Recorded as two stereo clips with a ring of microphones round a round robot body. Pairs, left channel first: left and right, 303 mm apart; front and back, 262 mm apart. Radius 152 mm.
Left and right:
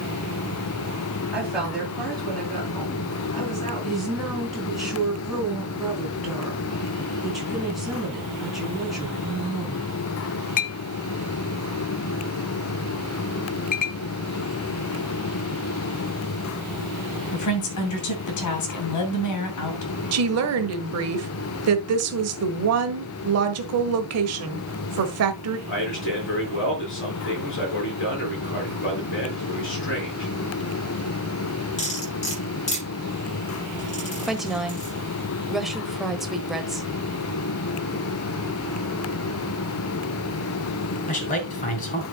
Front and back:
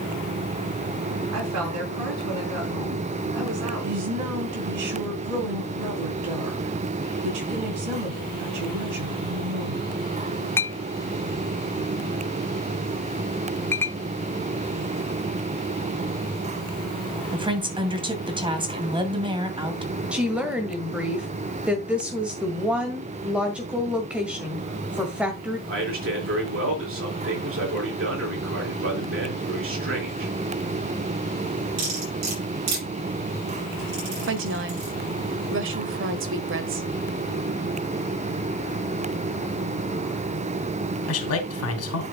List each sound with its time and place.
1.3 s a woman speaking: 175° right, 2.5 m; by 4.0 s 170° left, 4 m
3.8 s a woman speaking: straight behind, 4.5 m
10.6 s a clink: 70° left, 0.6 m
17.3 s a woman speaking: 110° left, 2.5 m
20.1 s a woman speaking: 95° right, 1.6 m
25.7 s a man speaking: 140° left, 5.5 m
31.8 s cutlery clinking: 160° left, 6.5 m
34.2 s a woman speaking: straight behind, 1.3 m
41.1 s a man speaking: 25° left, 3 m